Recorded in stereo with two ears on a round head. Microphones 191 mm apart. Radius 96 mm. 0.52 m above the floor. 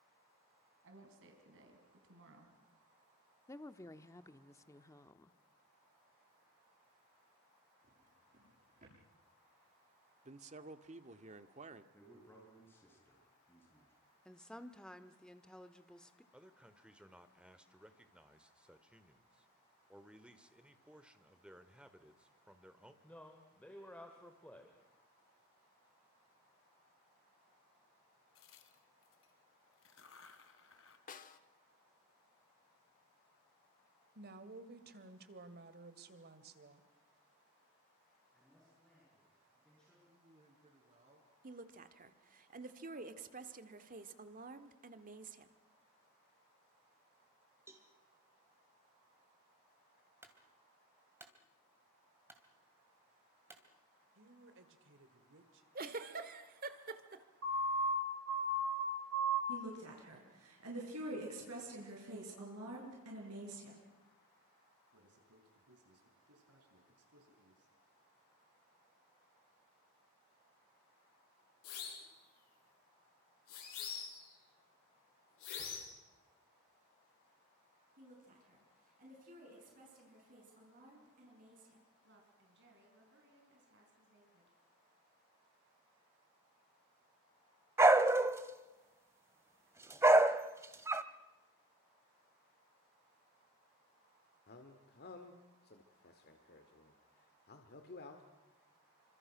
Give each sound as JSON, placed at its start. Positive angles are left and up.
{"t": 0.8, "sound": "a woman speaking", "side_deg": -65, "distance_m": 4.0}
{"t": 3.5, "sound": "a woman speaking", "side_deg": 15, "distance_m": 0.9}
{"t": 7.8, "sound": "a drawer", "side_deg": -40, "distance_m": 7.5}
{"t": 10.2, "sound": "a man speaking", "side_deg": -35, "distance_m": 1.2}
{"t": 11.9, "sound": "a man speaking", "side_deg": 10, "distance_m": 6.5}
{"t": 14.2, "sound": "a woman speaking", "side_deg": 5, "distance_m": 1.1}
{"t": 16.3, "sound": "a man speaking", "side_deg": -5, "distance_m": 1.4}
{"t": 23.0, "sound": "a man speaking", "side_deg": 5, "distance_m": 1.8}
{"t": 28.4, "sound": "a crack", "side_deg": 65, "distance_m": 2.0}
{"t": 31.1, "sound": "a snare drum", "side_deg": 40, "distance_m": 1.4}
{"t": 34.1, "sound": "a woman speaking", "side_deg": -50, "distance_m": 2.0}
{"t": 38.3, "sound": "a man speaking", "side_deg": 5, "distance_m": 9.0}
{"t": 40.1, "sound": "a man speaking", "side_deg": -35, "distance_m": 5.5}
{"t": 41.4, "sound": "a woman speaking", "side_deg": -40, "distance_m": 1.5}
{"t": 47.7, "sound": "a cowbell", "side_deg": -15, "distance_m": 2.5}
{"t": 50.2, "sound": "a clunk", "side_deg": -10, "distance_m": 2.5}
{"t": 54.1, "sound": "a woman speaking", "side_deg": -60, "distance_m": 2.5}
{"t": 55.8, "sound": "a giggle", "side_deg": -45, "distance_m": 1.5}
{"t": 57.4, "sound": "a siren", "side_deg": -65, "distance_m": 6.5}
{"t": 59.5, "sound": "a woman speaking", "side_deg": -75, "distance_m": 7.0}
{"t": 64.9, "sound": "a man speaking", "side_deg": -80, "distance_m": 6.5}
{"t": 71.6, "sound": "a siren", "side_deg": 80, "distance_m": 9.5}
{"t": 78.0, "sound": "a woman speaking", "side_deg": -40, "distance_m": 7.0}
{"t": 82.0, "sound": "a woman speaking", "side_deg": -55, "distance_m": 5.0}
{"t": 87.8, "sound": "a dog barking", "side_deg": -10, "distance_m": 0.8}
{"t": 94.5, "sound": "a man speaking", "side_deg": 50, "distance_m": 1.8}